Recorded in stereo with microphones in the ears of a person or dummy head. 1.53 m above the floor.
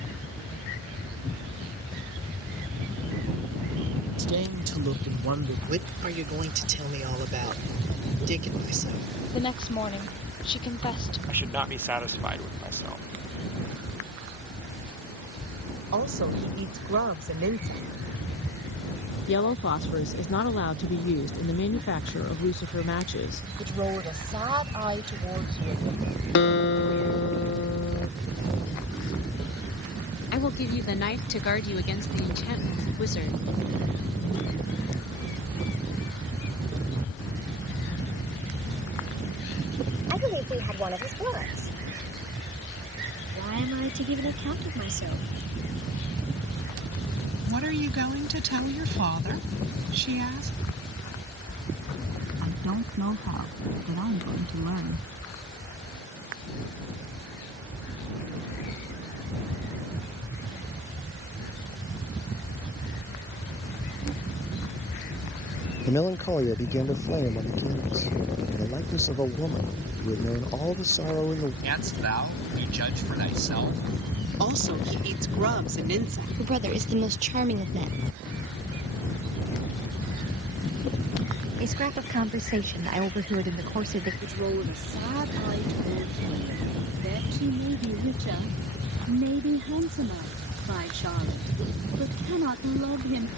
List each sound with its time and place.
4.2 s a man speaking: 80° right
5.7 s a man speaking: 40° right (ahead or behind)
9.3 s a woman speaking: 25° left (ahead or behind)
11.3 s a man speaking: 5° right (ahead or behind)
15.9 s a woman speaking: 60° right (ahead or behind)
19.3 s a woman speaking: 55° left (ahead or behind)
23.6 s a woman speaking: 20° right (ahead or behind)
26.4 s a guitar: 65° left (ahead or behind)
30.3 s a woman speaking: 50° left (ahead or behind)
40.1 s a woman speaking: 15° right (ahead or behind)
43.3 s a woman speaking: 60° right (ahead or behind)
47.4 s a woman speaking: 55° right (ahead or behind)
52.4 s a woman speaking: 75° right (ahead or behind)
65.9 s a man speaking: 20° left (ahead or behind)
71.6 s a man speaking: 85° right
74.4 s a woman speaking: 65° right (ahead or behind)
76.4 s a woman speaking: 40° right (ahead or behind)
81.6 s a woman speaking: 35° right (ahead or behind)
84.2 s a woman speaking: 50° right (ahead or behind)
87.3 s a woman speaking: 60° right (ahead or behind)